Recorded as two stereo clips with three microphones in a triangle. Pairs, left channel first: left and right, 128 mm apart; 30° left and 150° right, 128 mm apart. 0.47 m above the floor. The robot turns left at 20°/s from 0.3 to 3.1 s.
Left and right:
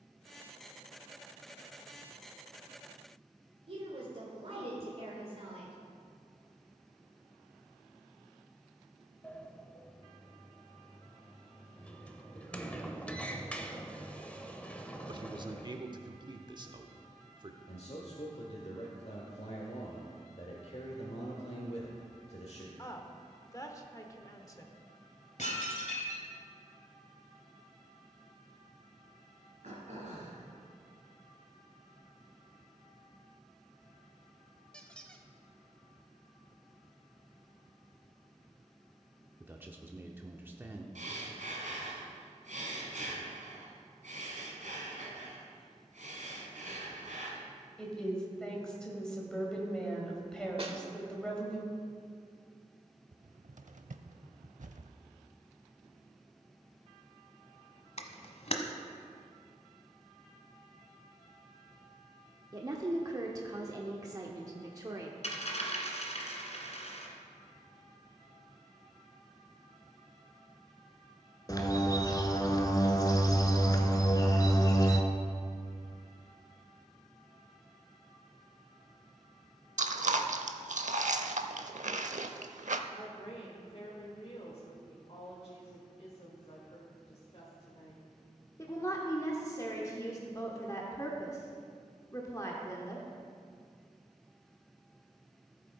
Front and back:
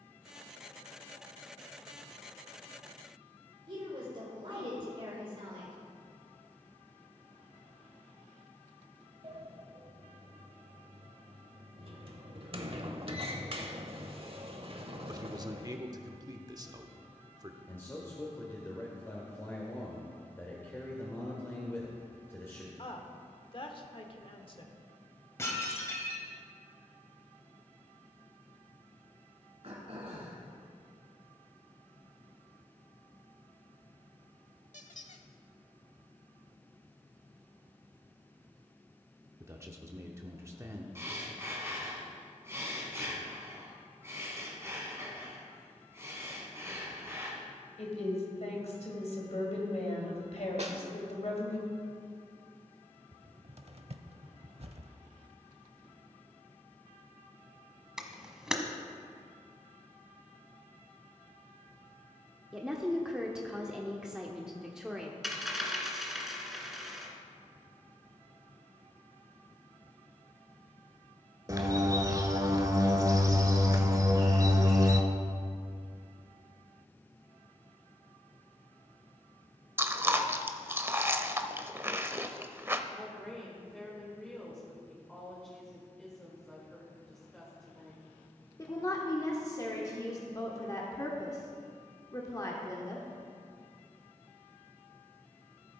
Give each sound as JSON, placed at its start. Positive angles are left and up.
{"t": 3.7, "sound": "a woman speaking", "azimuth_deg": -110, "distance_m": 1.8}
{"t": 9.2, "sound": "a sliding door", "azimuth_deg": 170, "distance_m": 0.8}
{"t": 15.1, "sound": "a man speaking", "azimuth_deg": -110, "distance_m": 0.8}
{"t": 17.7, "sound": "a man speaking", "azimuth_deg": 95, "distance_m": 1.2}
{"t": 22.8, "sound": "a woman speaking", "azimuth_deg": 40, "distance_m": 1.0}
{"t": 25.4, "sound": "dishes clattering", "azimuth_deg": 95, "distance_m": 1.6}
{"t": 29.6, "sound": "throat clearing", "azimuth_deg": -110, "distance_m": 2.5}
{"t": 34.7, "sound": "a squeak", "azimuth_deg": 5, "distance_m": 0.8}
{"t": 39.4, "sound": "a man speaking", "azimuth_deg": -135, "distance_m": 0.7}
{"t": 41.0, "sound": "breathing", "azimuth_deg": -80, "distance_m": 2.0}
{"t": 47.8, "sound": "a woman speaking", "azimuth_deg": 5, "distance_m": 2.0}
{"t": 50.6, "sound": "a snare drum", "azimuth_deg": -125, "distance_m": 1.0}
{"t": 53.1, "sound": "a cupboard door", "azimuth_deg": -110, "distance_m": 0.6}
{"t": 58.0, "sound": "a camera shutter", "azimuth_deg": 125, "distance_m": 1.0}
{"t": 62.5, "sound": "a woman speaking", "azimuth_deg": -70, "distance_m": 0.8}
{"t": 65.2, "sound": "a dropped coin", "azimuth_deg": 120, "distance_m": 2.0}
{"t": 71.5, "sound": "a bird", "azimuth_deg": 150, "distance_m": 0.9}
{"t": 79.8, "sound": "chewing", "azimuth_deg": -75, "distance_m": 0.6}
{"t": 82.9, "sound": "a woman speaking", "azimuth_deg": 115, "distance_m": 1.5}
{"t": 88.6, "sound": "a woman speaking", "azimuth_deg": 60, "distance_m": 1.1}